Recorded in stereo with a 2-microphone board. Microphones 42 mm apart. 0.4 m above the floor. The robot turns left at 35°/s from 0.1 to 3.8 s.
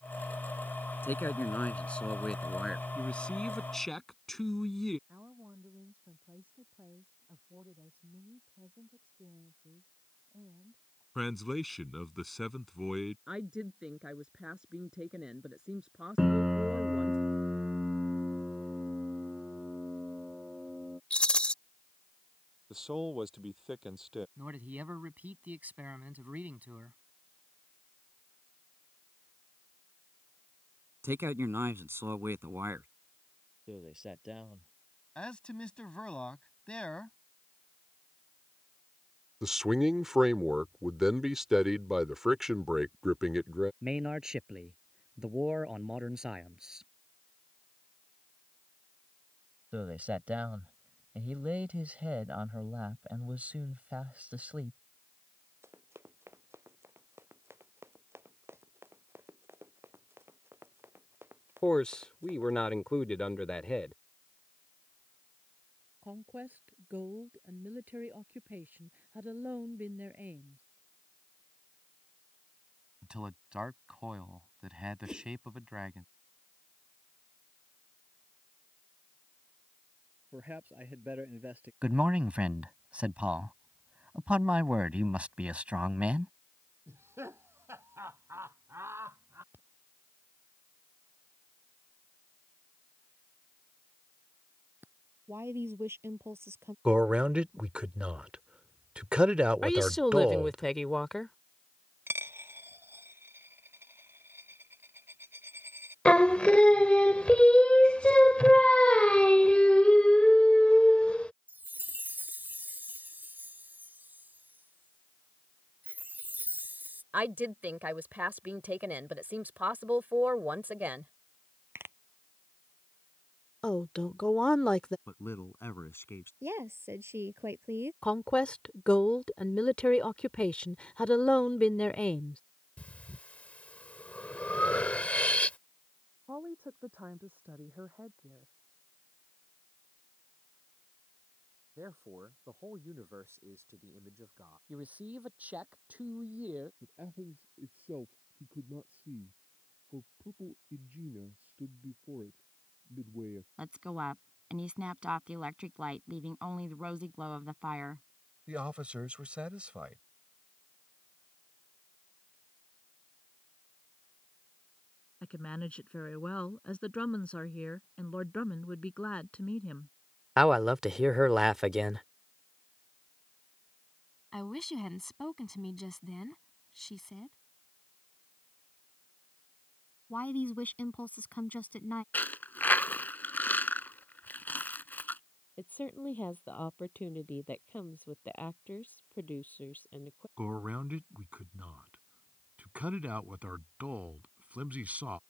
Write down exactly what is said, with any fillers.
Take out your knife and saw away at the wire. You receive a check to you. Our wanderings from place to place afforded us many pleasant experiences and... Translation of the seventh voyage. I did think I was past being taken in, but it seems possible for once. The soul was to be thick and stiff. Nor did he ever repeat the experiment of reading to her. Take out your knives and saw away at the wire. So they sat down. As to Mister Verloc, there... The swinging framework would then be steadied by the friction brake gripping it. Gra Maynard Shipley, The War on Modern Science. So they sat down, and he laid his head on her lap and was soon fast asleep. Of course, we were not included under that head. Conquest, gold, and military occupation had alone been their aims. Until a dark coil that had the shape of a dragon. Perhaps I had better investigate. Good morning, friend, said Paul. Upon my word, you must be a strong man. Why these wish impulses come? Go around it, we could not. To cut it out with our dull... Are you still living with Peggy Walker? I'm gonna be so bright. I did think I was past being taken in, but it seems possible for once again. Oh, don't go on like that. But little ever escapes. Yes, said she, quite pleased. Conquest, gold, and military occupation had alone been their aims. Polly took the time to study her headgear. Therefore, the whole universe is to the image of God. You receive a check two years. But Athens itself he could not see, for purple Aegina stood before it. Midway. Let's go up. And he snapped off the electric light, leaving only the rosy glow of the fire. The officers were satisfied. I can manage it very well, as the Drummonds are here, and Lord Drummond would be glad to meet him. How I love to hear her laugh again. I wish you hadn't spoken to me just then, she said. Why these wish impulses come just at night? It certainly has the opportunity that comes with the actors, producers, and equipment. Go around it, we could not. To cut it out with our dulled, flimsy saw.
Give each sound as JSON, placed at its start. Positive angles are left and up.
{"t": 1.0, "sound": "a man speaking", "azimuth_deg": 60}
{"t": 3.0, "sound": "a man speaking", "side_deg": 35}
{"t": 5.1, "sound": "a woman speaking", "side_deg": -45}
{"t": 11.2, "sound": "a man speaking", "side_deg": 0}
{"t": 13.3, "sound": "a woman speaking", "side_deg": -20}
{"t": 16.2, "sound": "a piano", "side_deg": -10}
{"t": 21.1, "sound": "a rattle", "side_deg": 25}
{"t": 22.7, "sound": "a man speaking", "side_deg": -10}
{"t": 24.4, "sound": "a man speaking", "side_deg": -40}
{"t": 31.0, "sound": "a man speaking", "side_deg": -70}
{"t": 33.7, "sound": "a man speaking", "side_deg": -15}
{"t": 35.1, "sound": "a man speaking", "side_deg": 25}
{"t": 39.4, "sound": "a man speaking", "side_deg": -10}
{"t": 43.8, "sound": "a man speaking", "side_deg": -15}
{"t": 49.7, "sound": "a man speaking", "side_deg": -35}
{"t": 55.6, "sound": "running footsteps", "side_deg": -85}
{"t": 61.6, "sound": "a man speaking", "side_deg": 20}
{"t": 66.0, "sound": "a woman speaking", "side_deg": -45}
{"t": 73.0, "sound": "a man speaking", "side_deg": -20}
{"t": 75.0, "sound": "a whoosh", "side_deg": -15}
{"t": 80.3, "sound": "a man speaking", "side_deg": -40}
{"t": 81.8, "sound": "a man speaking", "side_deg": -30}
{"t": 86.9, "sound": "laughter", "side_deg": -85}
{"t": 89.5, "sound": "tapping", "side_deg": -60}
{"t": 95.3, "sound": "a woman speaking", "side_deg": -75}
{"t": 96.8, "sound": "a man speaking", "side_deg": -25}
{"t": 99.6, "sound": "a woman speaking", "side_deg": 10}
{"t": 102.1, "sound": "a dropped coin", "side_deg": -65}
{"t": 106.0, "sound": "singing", "side_deg": 25}
{"t": 111.5, "sound": "a chime", "side_deg": -45}
{"t": 117.1, "sound": "a woman speaking", "side_deg": -45}
{"t": 121.8, "sound": "a pop", "side_deg": -60}
{"t": 123.6, "sound": "a woman speaking", "side_deg": 20}
{"t": 125.1, "sound": "a man speaking", "side_deg": 70}
{"t": 126.4, "sound": "a woman speaking", "side_deg": -85}
{"t": 128.0, "sound": "a woman speaking", "side_deg": 30}
{"t": 132.8, "sound": "breathing", "side_deg": 35}
{"t": 136.3, "sound": "a woman speaking", "side_deg": -50}
{"t": 141.8, "sound": "a man speaking", "side_deg": -80}
{"t": 144.7, "sound": "a man speaking", "side_deg": -35}
{"t": 146.8, "sound": "a man speaking", "side_deg": -40}
{"t": 153.6, "sound": "a woman speaking", "side_deg": -25}
{"t": 158.5, "sound": "a man speaking", "side_deg": -30}
{"t": 165.2, "sound": "a woman speaking", "side_deg": 30}
{"t": 170.4, "sound": "a man speaking", "side_deg": -10}
{"t": 174.3, "sound": "a woman speaking", "side_deg": 5}
{"t": 180.1, "sound": "a woman speaking", "side_deg": 40}
{"t": 182.1, "sound": "a dropped coin", "side_deg": 45}
{"t": 185.6, "sound": "a woman speaking", "side_deg": 40}
{"t": 190.4, "sound": "a man speaking", "side_deg": -35}